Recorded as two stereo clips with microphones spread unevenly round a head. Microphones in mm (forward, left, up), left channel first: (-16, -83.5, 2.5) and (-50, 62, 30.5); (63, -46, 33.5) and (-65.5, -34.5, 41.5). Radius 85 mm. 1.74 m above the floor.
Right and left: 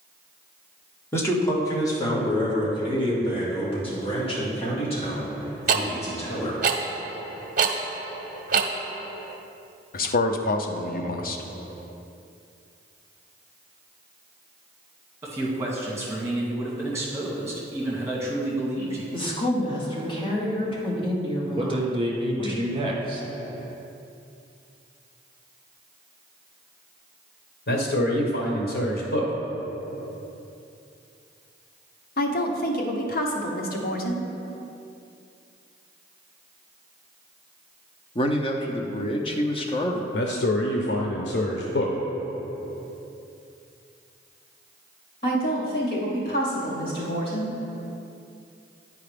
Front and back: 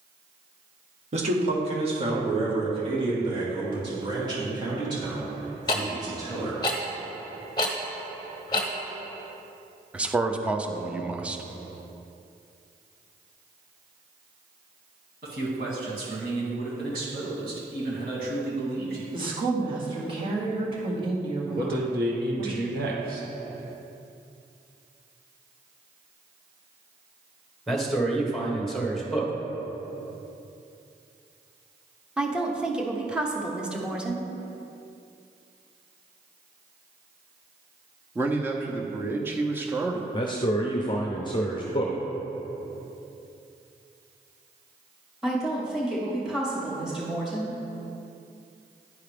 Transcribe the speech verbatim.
Mister Pumpkin is found wherever a Canadian bank opens a branch in a county town and needs a teller. As far as possible, you must. A few questions from me and you would have been exposed, even had I truly believed you. The schoolmaster carried her to an inn nearby. What did they need to do next? That story you find in Sawyer's book. I don't think it will be possible, Mister Morton. Running up to the bridge, he was starving. That story you find in Sawyer's book. I don't think it will be possible, Mister Morton.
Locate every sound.
1.1 s a man speaking: 155° right, 1.5 m; by 6.6 s 125° right, 4 m
5.7 s ticking: 60° left, 0.5 m
9.9 s a man speaking: 105° right, 0.7 m
15.2 s a man speaking: 175° left, 2.5 m
19.1 s a woman speaking: 135° right, 1.9 m
21.6 s a man speaking: 160° left, 1.7 m
27.7 s a man speaking: 95° right, 1.7 m
32.2 s a woman speaking: 100° right, 1.1 m
38.1 s a man speaking: 125° right, 0.7 m
40.1 s a man speaking: 60° right, 0.6 m
45.2 s a woman speaking: 100° right, 2.5 m